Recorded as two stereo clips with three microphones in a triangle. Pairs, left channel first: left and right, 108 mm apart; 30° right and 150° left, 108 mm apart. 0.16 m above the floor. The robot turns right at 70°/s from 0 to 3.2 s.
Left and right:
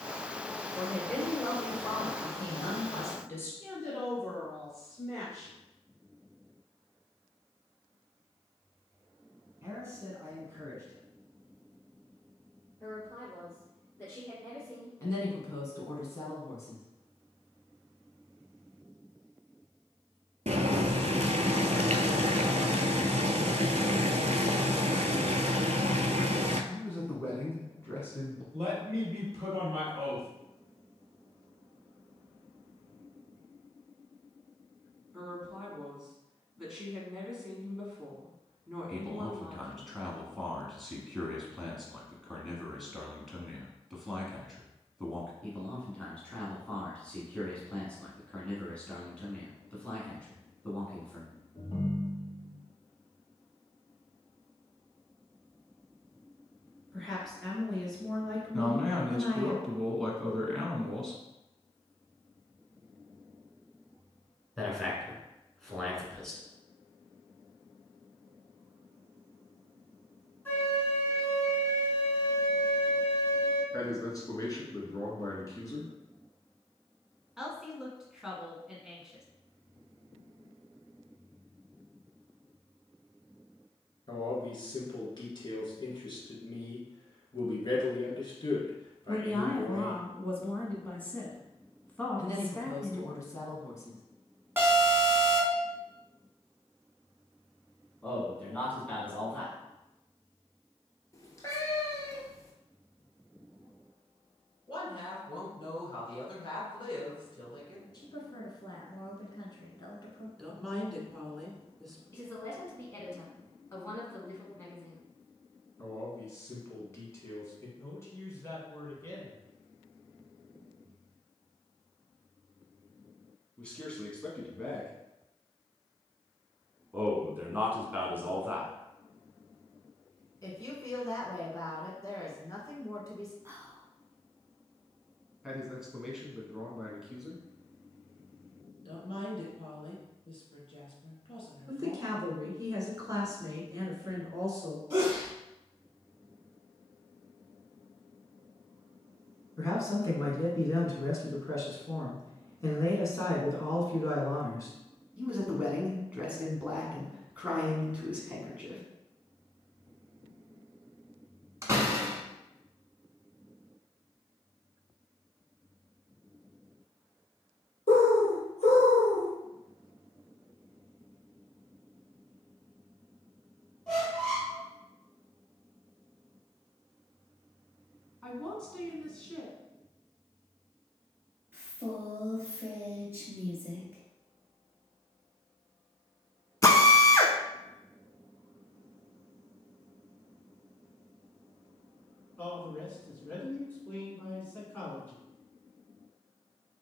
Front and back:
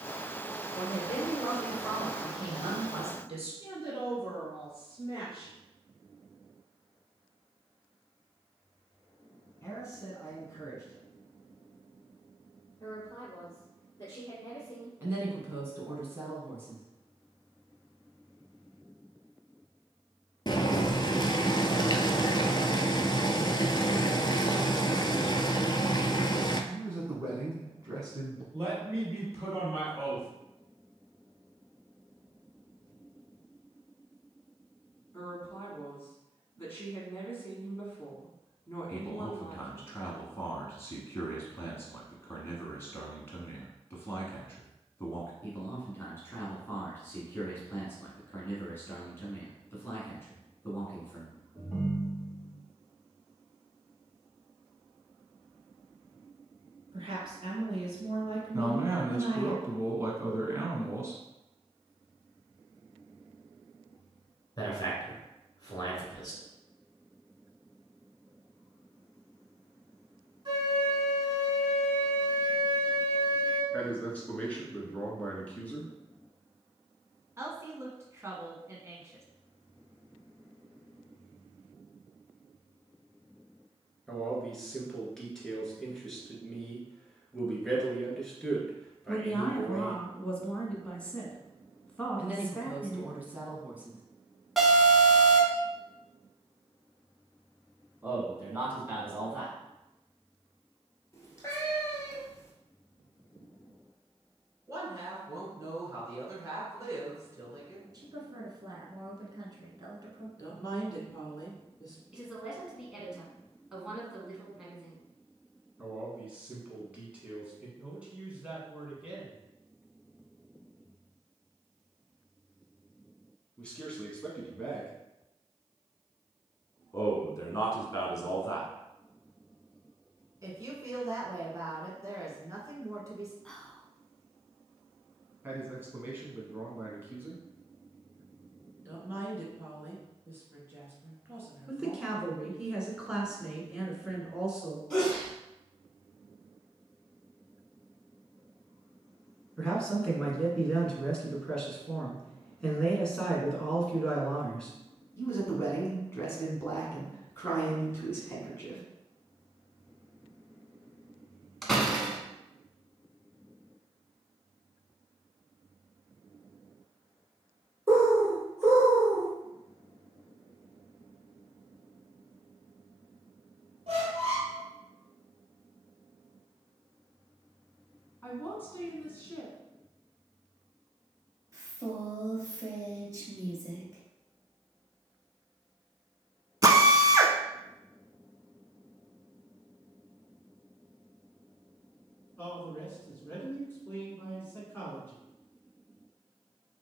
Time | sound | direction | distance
0.8 | a woman speaking | 15° right | 2.5 m
3.6 | a woman speaking | 5° left | 1.7 m
9.6 | a man speaking | 50° right | 1.8 m
12.8 | a woman speaking | 20° left | 2 m
15.0 | a woman speaking | 110° left | 1.5 m
20.5 | boiling | 80° right | 0.5 m
26.7 | a man speaking | 140° left | 1.2 m
28.5 | a man speaking | 145° right | 1.9 m
35.1 | a woman speaking | 10° right | 1.3 m
38.9 | a man speaking | straight ahead | 1.1 m
45.4 | a man speaking | 20° left | 1.4 m
51.5 | a ringtone | 60° left | 2.5 m
56.9 | a woman speaking | straight behind | 2.0 m
58.5 | a man speaking | 175° left | 1.1 m
64.6 | a man speaking | 5° left | 2 m
70.5 | a flute | 155° left | 1.3 m
73.7 | a man speaking | 45° left | 1.7 m
77.4 | a woman speaking | 170° right | 1.2 m
84.1 | a man speaking | 55° left | 1.8 m
89.1 | a woman speaking | 35° left | 1.1 m
92.2 | a woman speaking | 95° left | 1.1 m
94.6 | an alarm | 120° right | 1.2 m
98.0 | a man speaking | 135° left | 1.7 m
101.1 | a cat meowing | 30° left | 1.3 m
104.7 | a woman speaking | 100° left | 2.5 m
107.9 | a woman speaking | 120° left | 1.4 m
110.4 | a woman speaking | straight ahead | 1.5 m
112.1 | a woman speaking | 75° left | 1.5 m
115.8 | a man speaking | 90° left | 1.5 m
117.8 | a woman speaking | 90° left | 1.6 m
123.6 | a man speaking | 30° left | 1.1 m
126.9 | a man speaking | 30° right | 1.1 m
130.4 | a woman speaking | 120° left | 1.5 m
133.4 | whispering | 100° right | 1.0 m
135.4 | a man speaking | 170° right | 1.1 m
138.8 | a woman speaking | 85° left | 1.7 m
141.7 | a woman speaking | 130° right | 1.5 m
144.9 | a sneeze | 100° right | 1.4 m
149.6 | a man speaking | 50° left | 1.6 m
155.2 | a man speaking | 30° right | 1.5 m
161.6 | a door slam | 115° right | 1.0 m
167.9 | a bird | 75° left | 2 m
173.9 | a squeak | 175° left | 1.9 m
178.2 | a woman speaking | 15° left | 1.5 m
181.5 | a woman speaking | 155° right | 1.8 m
186.6 | a drill | 125° left | 0.5 m
192.4 | a man speaking | 30° left | 1.9 m